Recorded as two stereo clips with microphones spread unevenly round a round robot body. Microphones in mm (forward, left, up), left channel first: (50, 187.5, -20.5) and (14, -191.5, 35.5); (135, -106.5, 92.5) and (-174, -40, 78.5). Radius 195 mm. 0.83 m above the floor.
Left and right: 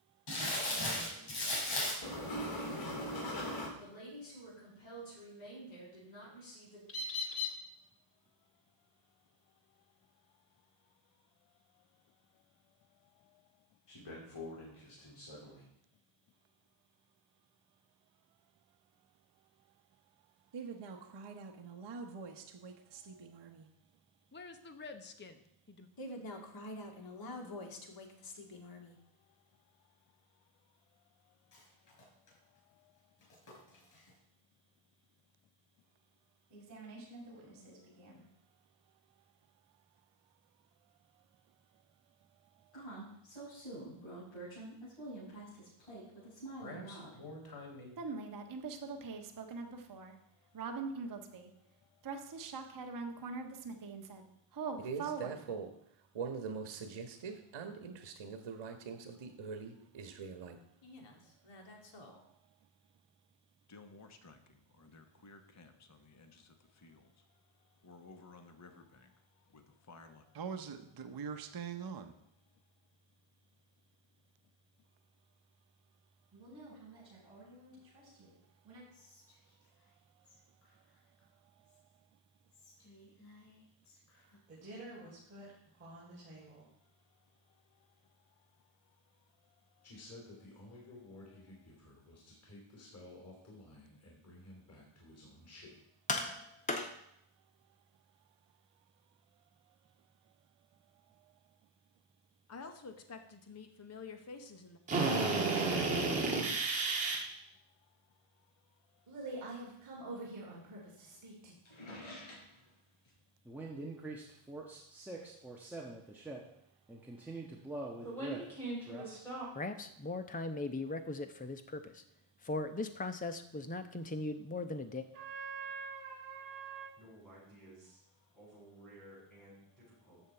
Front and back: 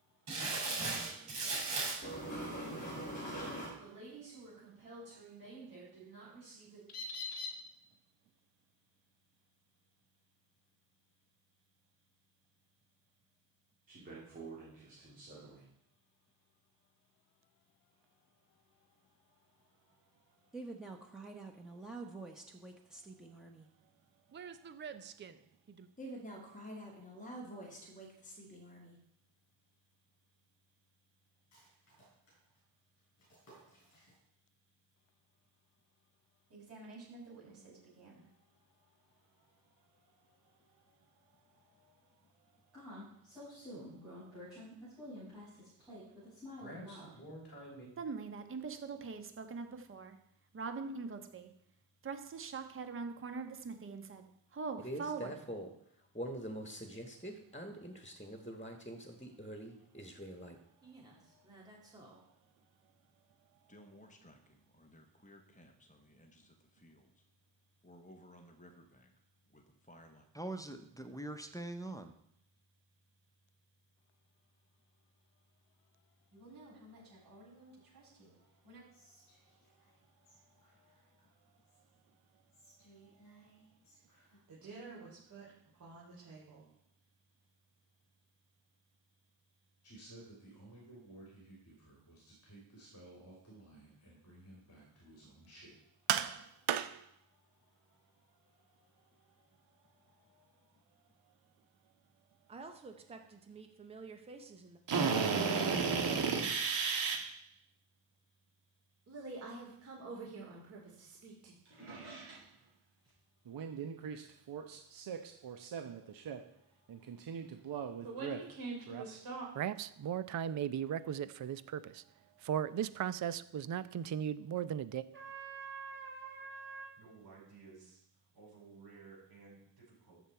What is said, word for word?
The ladies who were compelled to remain there did not receive the She bent forward and kissed him suddenly. David now cried out in a loud voice to wake the sleeping army. Where is the redskin? He de- David now cried out in a loud voice to wake the sleeping army. The examination of the witnesses began. Gone so soon, groaned Bertram, as William passed his plate with a smile and a nod. More time me. Suddenly, that impish little page spoken of before, Robin Ingoldsby, thrust his shock head around the corner of the smithy and said, Ho, It is forward. Therefore one of the most suggestive and interesting of the writings of the early Israelite. Yes, that, that's all. Still more striking are their queer camps on the edges of the fields, or over on the riverbank with the firelight. How is it that we are staying on? You will know how much I've already learned to trust you when I... Streetlights. The dinner was put upon the table. She said that the only reward he could give her was to take the spell off the lion and bring him back to his own shape. I also expected to meet familiar faces in the... Lily, I have come over here on purpose to speak to you. Wind increased to force six or seven at the shed and continued to blow with the wind came to a stop. Perhaps more time may be requisite for this purpose, for this process was not continued more than a day. No ideas, also rare and difficult.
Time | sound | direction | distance
0.3 | crumpling | 120° left | 6 m
2.0 | writing | 55° left | 2.5 m
3.8 | a woman speaking | 105° left | 6 m
6.9 | a bird | 35° left | 1.5 m
13.9 | a man speaking | 105° left | 3 m
20.5 | a woman speaking | 105° right | 1.2 m
24.3 | a woman speaking | 125° left | 0.8 m
26.0 | a woman speaking | 55° left | 2 m
31.5 | a rattle | 40° left | 5.5 m
36.5 | a woman speaking | 145° right | 6.5 m
42.7 | a woman speaking | 80° left | 6.5 m
46.6 | a man speaking | 50° left | 3.5 m
48.0 | a woman speaking | 140° right | 1.4 m
54.8 | a man speaking | 85° right | 1.3 m
60.8 | a man speaking | 90° left | 2.5 m
63.7 | a man speaking | 55° left | 1.2 m
70.3 | a man speaking | 90° right | 1.1 m
76.3 | a woman speaking | 175° right | 8 m
78.9 | whispering | 30° left | 4.5 m
84.5 | a woman speaking | 160° right | 3.5 m
89.8 | a man speaking | 35° left | 3 m
96.1 | tapping | 160° left | 0.7 m
102.5 | a woman speaking | 105° left | 0.8 m
104.9 | a drill | 170° right | 1.9 m
109.1 | a woman speaking | 145° right | 2.5 m
111.7 | a drawer | 110° left | 4.5 m
113.5 | a man speaking | 175° left | 0.9 m
118.0 | a woman speaking | 170° left | 4 m
119.5 | a man speaking | 145° left | 0.6 m
125.1 | a trumpet | 135° right | 3 m
127.0 | a man speaking | 175° left | 7 m